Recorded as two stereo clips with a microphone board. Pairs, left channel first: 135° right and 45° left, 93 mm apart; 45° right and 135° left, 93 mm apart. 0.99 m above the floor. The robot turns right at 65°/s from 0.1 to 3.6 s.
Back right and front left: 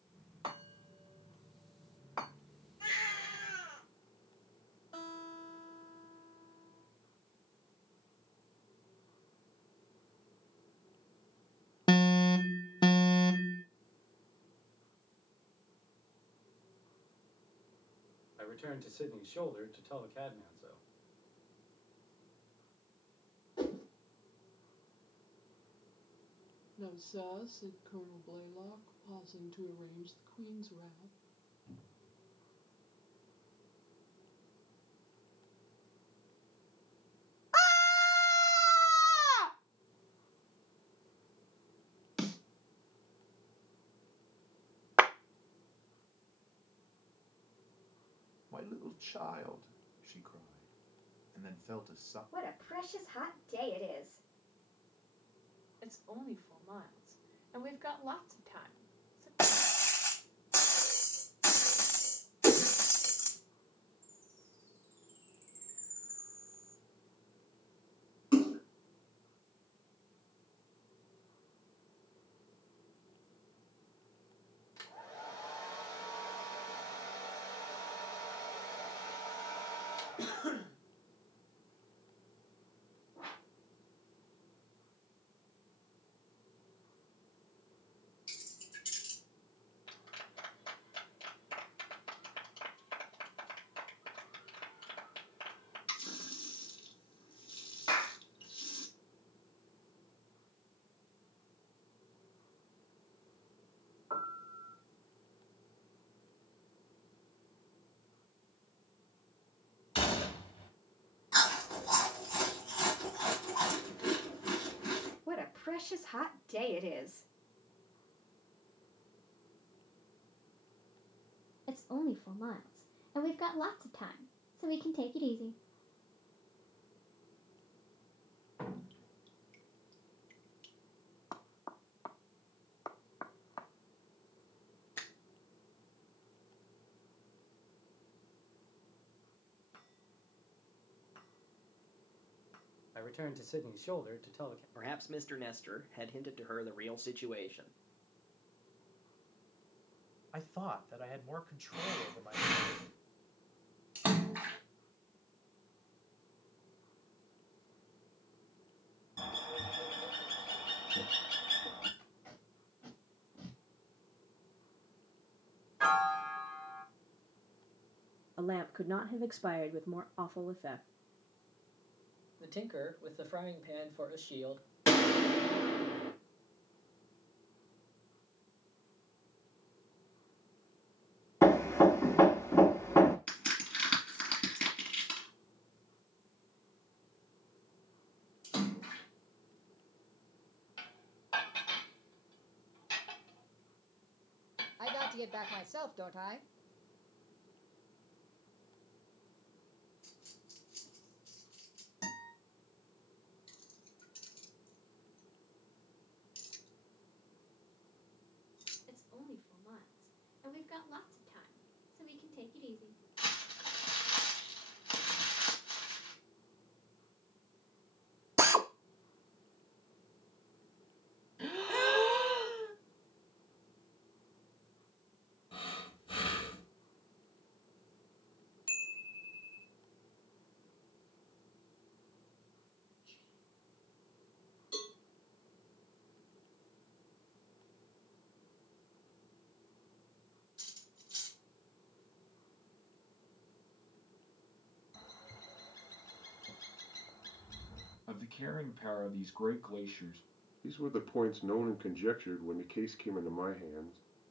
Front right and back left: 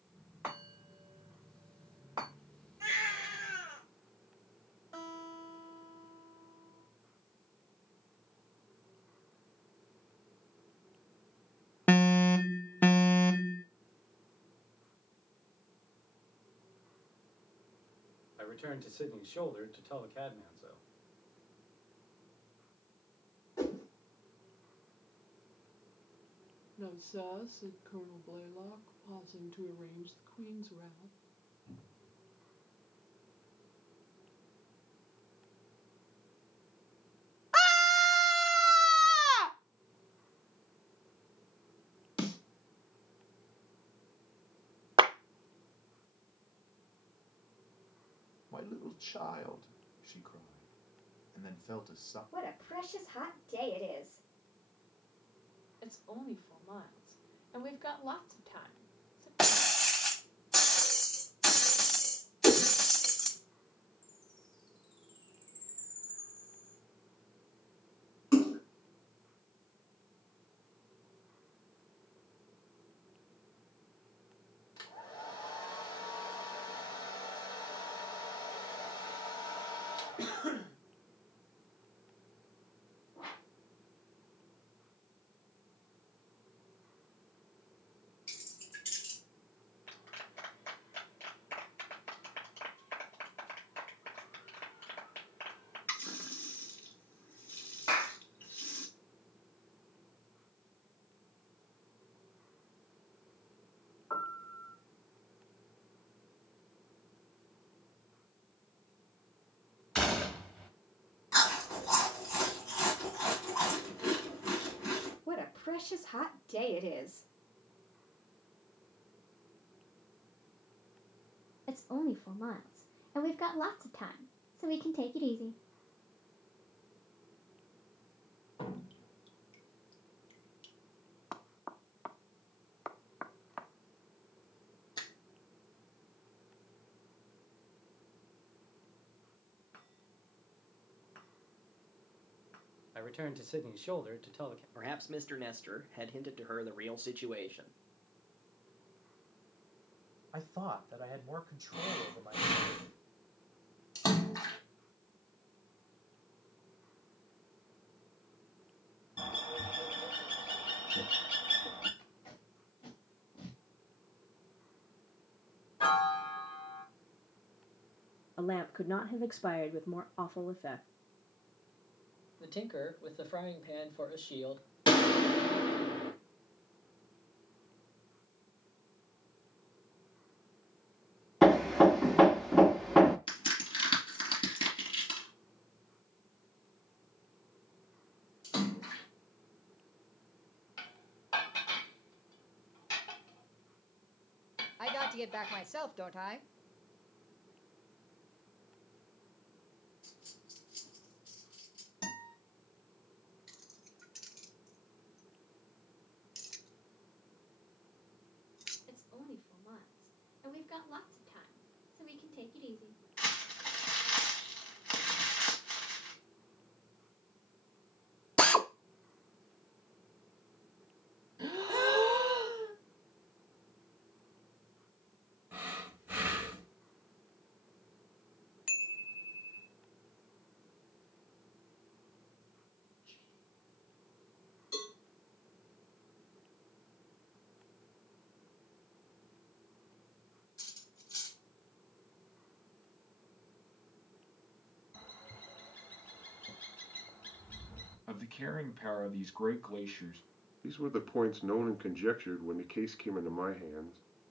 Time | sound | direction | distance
0.4 | a chime | 65° left | 3.5 m
2.8 | a baby crying | 165° right | 3 m
4.9 | a guitar | 95° right | 3.5 m
11.9 | an alarm | 115° right | 0.5 m
18.4 | a man speaking | 80° right | 3.5 m
23.6 | a whoosh | 100° right | 1.2 m
26.8 | a woman speaking | 110° right | 1.3 m
31.7 | a cupboard door | 95° right | 4 m
37.5 | a scream | 130° right | 0.7 m
42.2 | a snare drum | 50° right | 2 m
45.0 | a clap | 115° left | 0.6 m
48.5 | a man speaking | 15° right | 1.3 m
52.3 | a woman speaking | 80° right | 3 m
55.8 | a woman speaking | 10° right | 1.6 m
59.4 | breaking glass | 125° right | 0.9 m
62.4 | a whoosh | 25° right | 0.9 m
64.0 | a chime | 15° right | 1.1 m
68.3 | a splash | 100° right | 4 m
74.8 | a hair dryer | 85° right | 1.4 m
80.2 | a cough | 85° right | 2 m
83.2 | a whoosh | 75° right | 2.5 m
88.3 | keys jangling | 110° right | 2.5 m
89.9 | a clap | 110° right | 4.5 m
95.9 | a running tap | 115° right | 0.9 m
97.9 | a clap | 90° right | 1.5 m
104.1 | a piano | 10° left | 1.4 m
110.0 | a gunshot | 130° right | 1.1 m
111.3 | chewing | 95° right | 2.5 m
115.3 | a woman speaking | 50° right | 1.7 m
121.7 | a woman speaking | 105° right | 0.6 m
128.6 | dripping | 60° right | 1.0 m
131.3 | knocking | 125° right | 0.6 m
135.0 | a finger snap | 70° right | 1.0 m
139.7 | a chime | 110° right | 3 m
142.9 | a man speaking | 155° right | 0.9 m
144.8 | a man speaking | straight behind | 0.7 m
150.3 | a man speaking | 130° left | 0.9 m
151.7 | breathing | 45° right | 1.0 m
153.9 | a splash | 20° right | 1.1 m
159.2 | a bird | 80° right | 3 m
162.0 | tape being pulled | 70° right | 3 m
165.8 | a piano | 35° right | 1.1 m
168.4 | a woman speaking | 5° left | 0.6 m
172.4 | a man speaking | 10° right | 1.4 m
174.9 | a gunshot | 75° right | 2.5 m
181.4 | hammering | 130° right | 0.5 m
183.3 | a crack | 60° right | 3 m
188.4 | a splash | 90° right | 3.5 m
190.8 | dishes clattering | 95° right | 2.5 m
194.8 | a woman speaking | 55° left | 0.6 m
200.0 | a dropped coin | 75° right | 2.5 m
202.0 | a guitar | 80° right | 4 m
203.5 | keys jangling | 140° right | 0.7 m
208.9 | a woman speaking | 80° right | 3.5 m
213.2 | crumpling | 120° right | 1.8 m
218.4 | a drill | 20° left | 0.5 m
221.4 | a gasp | 140° left | 0.8 m
225.5 | breathing | 155° right | 0.7 m
228.7 | a chime | 145° right | 1.0 m
233.0 | whispering | 115° right | 2.5 m
234.7 | a cowbell | 100° right | 4.5 m
240.6 | cutlery clinking | 5° left | 1.2 m
244.9 | a bird | 105° right | 0.9 m
248.1 | a man speaking | 130° right | 1.4 m
250.6 | a man speaking | 135° right | 1.3 m